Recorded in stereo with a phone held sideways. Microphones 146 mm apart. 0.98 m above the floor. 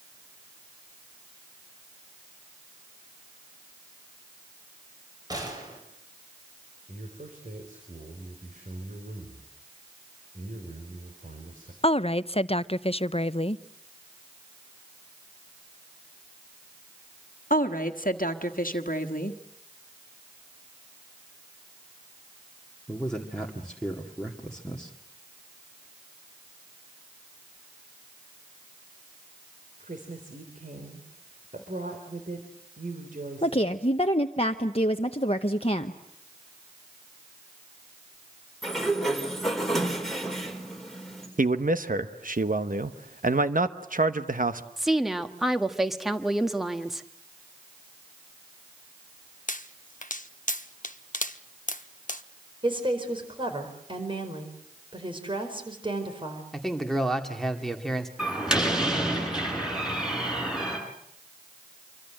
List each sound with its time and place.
5.3 s a gunshot: 25° right (ahead or behind), 5.5 m
6.9 s a man speaking: 65° right (ahead or behind), 4 m
11.8 s a woman speaking: 45° left (ahead or behind), 0.5 m
17.5 s a woman speaking: 75° left (ahead or behind), 1.4 m
22.9 s a man speaking: 5° left (ahead or behind), 2 m
29.8 s a woman speaking: 70° right (ahead or behind), 3 m
33.4 s a woman speaking: 40° left (ahead or behind), 0.8 m
38.6 s a sliding door: centre (ahead or behind), 4 m
41.4 s a man speaking: 70° right (ahead or behind), 1.1 m
44.8 s a woman speaking: centre (ahead or behind), 1.2 m
49.5 s a pop: 60° left (ahead or behind), 0.8 m
52.6 s a woman speaking: 35° right (ahead or behind), 4.5 m
56.5 s a man speaking: 5° left (ahead or behind), 2.5 m
58.2 s a door slam: 5° right (ahead or behind), 8.5 m